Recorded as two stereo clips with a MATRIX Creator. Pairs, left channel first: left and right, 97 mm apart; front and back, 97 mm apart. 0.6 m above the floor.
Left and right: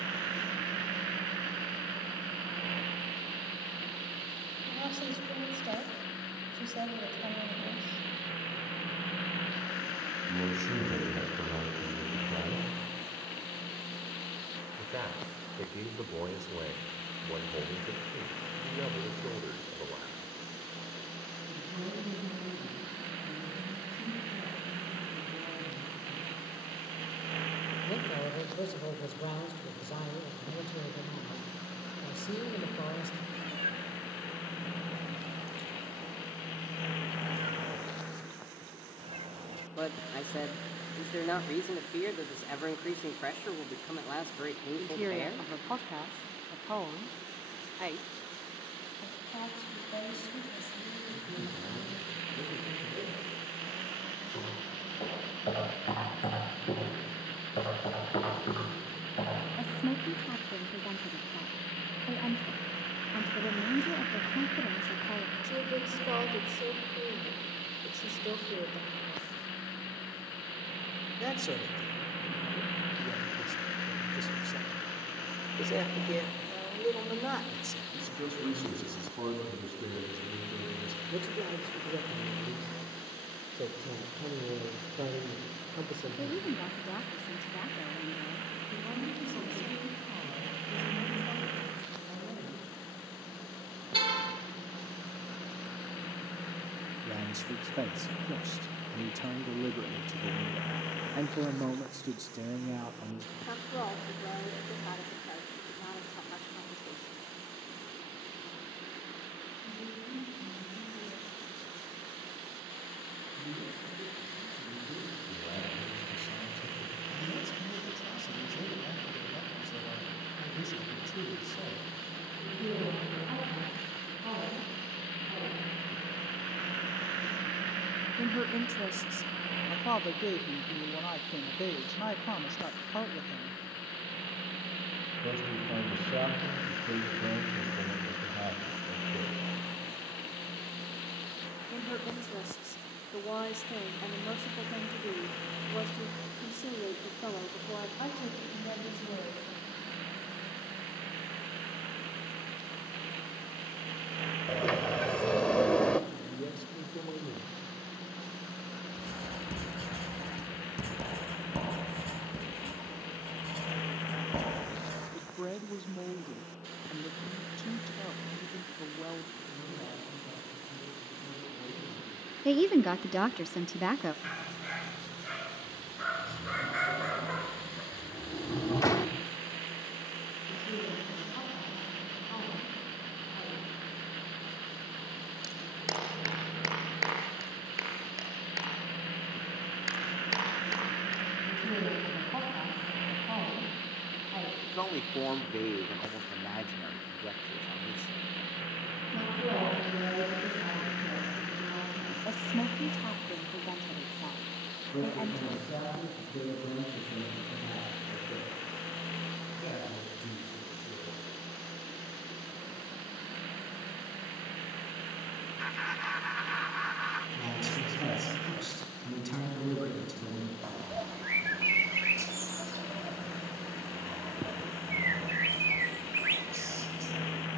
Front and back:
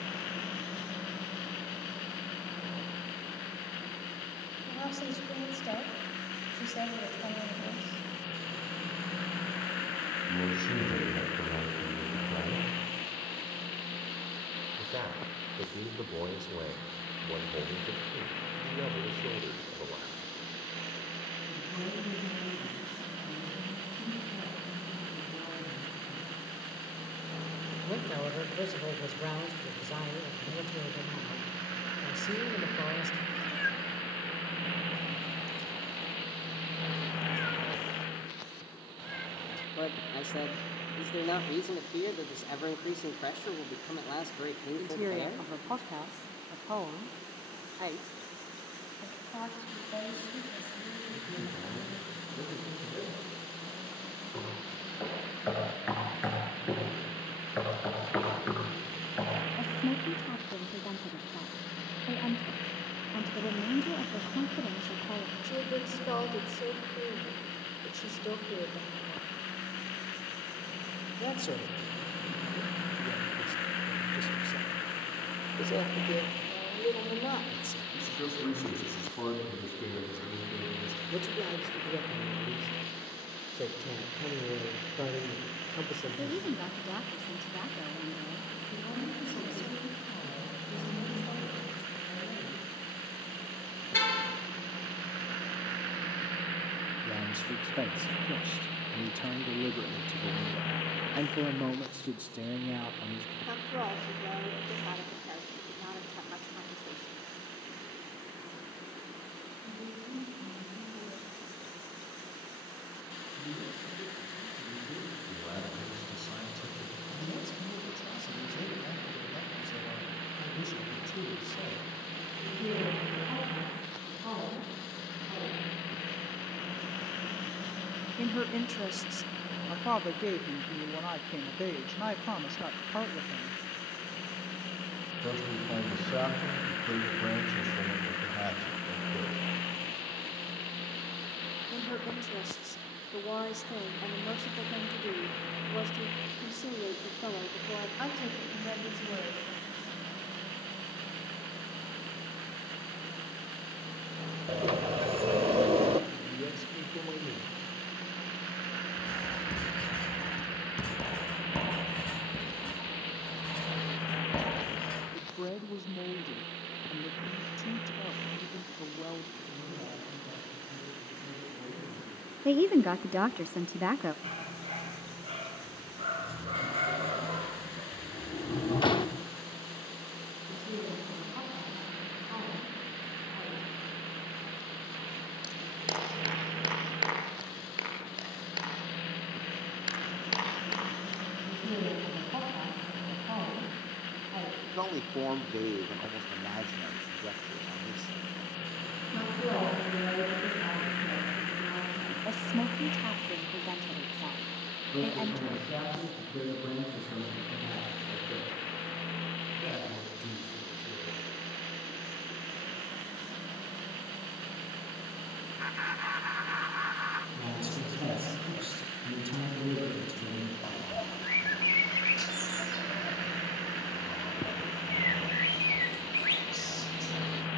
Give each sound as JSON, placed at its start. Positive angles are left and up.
{"t": 4.7, "sound": "a woman speaking", "azimuth_deg": -50, "distance_m": 4.0}
{"t": 10.3, "sound": "a man speaking", "azimuth_deg": -35, "distance_m": 4.0}
{"t": 14.8, "sound": "a man speaking", "azimuth_deg": -145, "distance_m": 2.0}
{"t": 21.5, "sound": "a woman speaking", "azimuth_deg": -80, "distance_m": 5.5}
{"t": 27.8, "sound": "a man speaking", "azimuth_deg": 85, "distance_m": 3.0}
{"t": 33.3, "sound": "a cat meowing", "azimuth_deg": -85, "distance_m": 1.2}
{"t": 39.8, "sound": "a man speaking", "azimuth_deg": 20, "distance_m": 1.1}
{"t": 44.8, "sound": "a woman speaking", "azimuth_deg": -155, "distance_m": 0.7}
{"t": 49.0, "sound": "a woman speaking", "azimuth_deg": 70, "distance_m": 3.5}
{"t": 51.1, "sound": "a man speaking", "azimuth_deg": -75, "distance_m": 10.0}
{"t": 54.3, "sound": "knocking", "azimuth_deg": 80, "distance_m": 8.0}
{"t": 59.6, "sound": "a woman speaking", "azimuth_deg": 35, "distance_m": 0.8}
{"t": 65.4, "sound": "a woman speaking", "azimuth_deg": -45, "distance_m": 2.5}
{"t": 71.2, "sound": "a man speaking", "azimuth_deg": 5, "distance_m": 1.8}
{"t": 77.9, "sound": "a man speaking", "azimuth_deg": -65, "distance_m": 6.0}
{"t": 81.1, "sound": "a man speaking", "azimuth_deg": -95, "distance_m": 2.5}
{"t": 86.2, "sound": "a woman speaking", "azimuth_deg": 90, "distance_m": 1.1}
{"t": 88.7, "sound": "a woman speaking", "azimuth_deg": -20, "distance_m": 5.0}
{"t": 93.9, "sound": "a car horn", "azimuth_deg": -65, "distance_m": 6.0}
{"t": 97.0, "sound": "a man speaking", "azimuth_deg": -115, "distance_m": 0.8}
{"t": 103.5, "sound": "a woman speaking", "azimuth_deg": 130, "distance_m": 1.9}
{"t": 109.6, "sound": "a woman speaking", "azimuth_deg": -140, "distance_m": 8.5}
{"t": 113.4, "sound": "a man speaking", "azimuth_deg": -85, "distance_m": 7.5}
{"t": 115.3, "sound": "a man speaking", "azimuth_deg": 85, "distance_m": 8.5}
{"t": 117.1, "sound": "a man speaking", "azimuth_deg": 40, "distance_m": 3.5}
{"t": 122.4, "sound": "a woman speaking", "azimuth_deg": -120, "distance_m": 7.5}
{"t": 128.2, "sound": "a woman speaking", "azimuth_deg": -90, "distance_m": 0.8}
{"t": 129.7, "sound": "a woman speaking", "azimuth_deg": 80, "distance_m": 0.7}
{"t": 135.2, "sound": "a man speaking", "azimuth_deg": -90, "distance_m": 2.5}
{"t": 141.7, "sound": "a woman speaking", "azimuth_deg": 35, "distance_m": 1.4}
{"t": 148.0, "sound": "a woman speaking", "azimuth_deg": 85, "distance_m": 2.5}
{"t": 154.5, "sound": "a sliding door", "azimuth_deg": 170, "distance_m": 1.0}
{"t": 156.1, "sound": "a man speaking", "azimuth_deg": 85, "distance_m": 2.5}
{"t": 158.9, "sound": "writing", "azimuth_deg": -80, "distance_m": 6.0}
{"t": 165.1, "sound": "a woman speaking", "azimuth_deg": 10, "distance_m": 0.6}
{"t": 169.3, "sound": "a man speaking", "azimuth_deg": 155, "distance_m": 5.5}
{"t": 172.4, "sound": "a woman speaking", "azimuth_deg": 170, "distance_m": 0.6}
{"t": 174.2, "sound": "a dog barking", "azimuth_deg": 180, "distance_m": 4.0}
{"t": 177.9, "sound": "a sliding door", "azimuth_deg": 35, "distance_m": 0.5}
{"t": 180.5, "sound": "a woman speaking", "azimuth_deg": 130, "distance_m": 6.5}
{"t": 185.4, "sound": "a clap", "azimuth_deg": -145, "distance_m": 7.5}
{"t": 191.5, "sound": "a woman speaking", "azimuth_deg": -155, "distance_m": 4.0}
{"t": 194.7, "sound": "a man speaking", "azimuth_deg": 150, "distance_m": 0.9}
{"t": 199.1, "sound": "a woman speaking", "azimuth_deg": -70, "distance_m": 7.0}
{"t": 202.2, "sound": "a woman speaking", "azimuth_deg": 90, "distance_m": 1.1}
{"t": 204.9, "sound": "a man speaking", "azimuth_deg": 90, "distance_m": 6.5}
{"t": 209.5, "sound": "a man speaking", "azimuth_deg": 100, "distance_m": 6.5}
{"t": 215.6, "sound": "laughter", "azimuth_deg": 175, "distance_m": 1.1}
{"t": 217.4, "sound": "a man speaking", "azimuth_deg": 180, "distance_m": 6.0}
{"t": 220.6, "sound": "a bird", "azimuth_deg": -35, "distance_m": 0.6}